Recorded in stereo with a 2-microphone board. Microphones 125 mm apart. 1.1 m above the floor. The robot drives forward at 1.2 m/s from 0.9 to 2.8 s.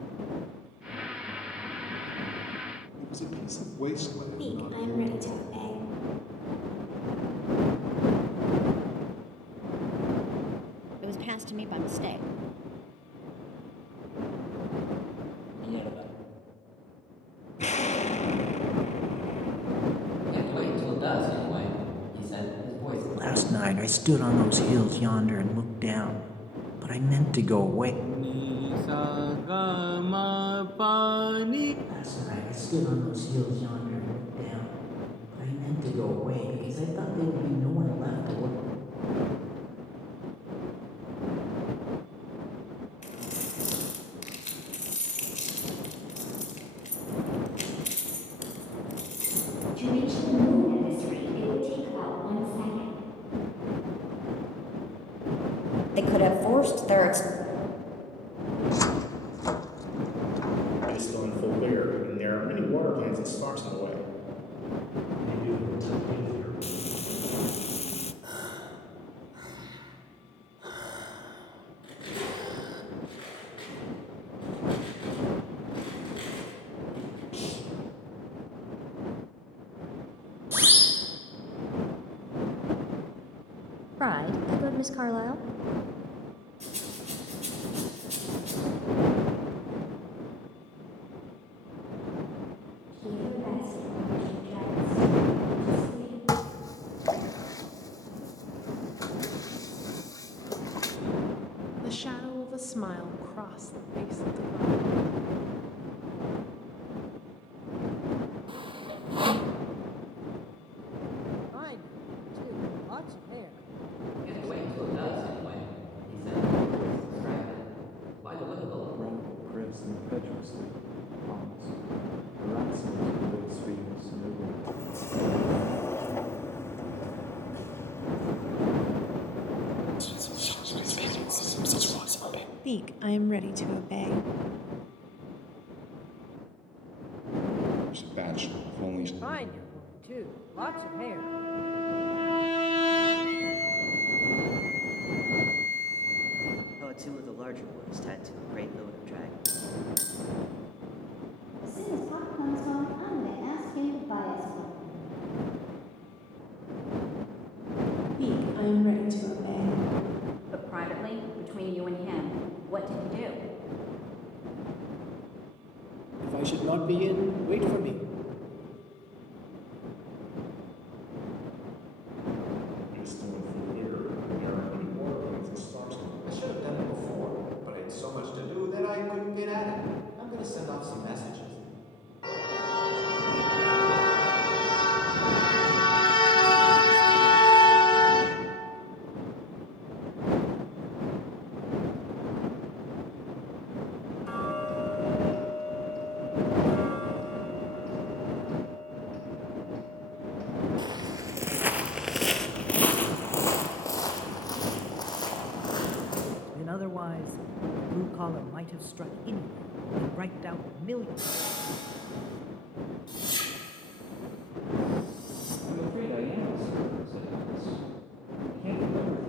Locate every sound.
3.0 s a man speaking: 65° left (ahead or behind), 2 m
4.4 s a woman speaking: 55° left (ahead or behind), 3 m
11.0 s a woman speaking: 75° right (ahead or behind), 0.6 m
15.6 s a man speaking: 50° left (ahead or behind), 1.7 m
17.6 s an explosion: 65° left (ahead or behind), 0.9 m
20.3 s a man speaking: 40° left (ahead or behind), 8 m
23.1 s a man speaking: 15° right (ahead or behind), 1.2 m
28.0 s singing: 40° right (ahead or behind), 0.6 m
31.8 s a man speaking: 25° right (ahead or behind), 3 m
43.0 s keys jangling: 75° left (ahead or behind), 3 m
49.8 s a woman speaking: 45° left (ahead or behind), 10 m
56.0 s a woman speaking: 65° left (ahead or behind), 2 m
58.7 s a cupboard door: 25° left (ahead or behind), 0.6 m
60.9 s a man speaking: 85° left, 4 m
65.2 s a man speaking: 30° left (ahead or behind), 6.5 m
66.6 s frying: 55° left (ahead or behind), 0.8 m
68.2 s a gasp: 35° right (ahead or behind), 1.8 m
71.8 s cutlery clinking: 40° left (ahead or behind), 9.5 m
77.3 s breathing: 60° left (ahead or behind), 2 m
80.5 s a siren: 20° right (ahead or behind), 3 m
84.0 s a woman speaking: 35° right (ahead or behind), 0.8 m
86.6 s a rattle: 60° right (ahead or behind), 5.5 m
92.9 s a woman speaking: 15° left (ahead or behind), 5.5 m
96.3 s dishes clattering: 30° left (ahead or behind), 0.7 m
101.8 s a woman speaking: centre (ahead or behind), 1.4 m
108.5 s sawing: 45° right (ahead or behind), 0.7 m
111.5 s a woman speaking: 30° right (ahead or behind), 0.9 m
114.2 s a man speaking: 10° right (ahead or behind), 5.5 m
119.0 s a man speaking: 15° right (ahead or behind), 1.4 m
124.6 s a sliding door: 20° left (ahead or behind), 0.6 m
130.0 s whispering: 55° left (ahead or behind), 1.2 m
132.6 s a woman speaking: 75° left (ahead or behind), 0.6 m
137.9 s a man speaking: 70° right (ahead or behind), 1.9 m
139.2 s a woman speaking: 15° left (ahead or behind), 0.9 m
140.6 s a trumpet: 45° right (ahead or behind), 8 m
143.2 s a flute: 85° right, 4.5 m
146.8 s a man speaking: 5° right (ahead or behind), 1.9 m
149.4 s a bell: centre (ahead or behind), 4 m
151.6 s a woman speaking: 55° left (ahead or behind), 3 m
158.2 s a woman speaking: 40° left (ahead or behind), 2.5 m
160.5 s a woman speaking: 5° right (ahead or behind), 2 m
166.2 s a man speaking: 75° right (ahead or behind), 2 m
172.9 s a man speaking: 75° right (ahead or behind), 4.5 m
176.3 s a man speaking: 40° right (ahead or behind), 6 m
182.2 s a car horn: 40° left (ahead or behind), 2 m
194.2 s ticking: 10° left (ahead or behind), 7 m
200.8 s footsteps: 40° right (ahead or behind), 1.3 m; by 206.2 s 35° left (ahead or behind), 3.5 m
206.3 s a man speaking: 15° right (ahead or behind), 0.9 m
211.2 s a whoosh: 35° left (ahead or behind), 2.5 m
215.7 s a man speaking: 70° right (ahead or behind), 2.5 m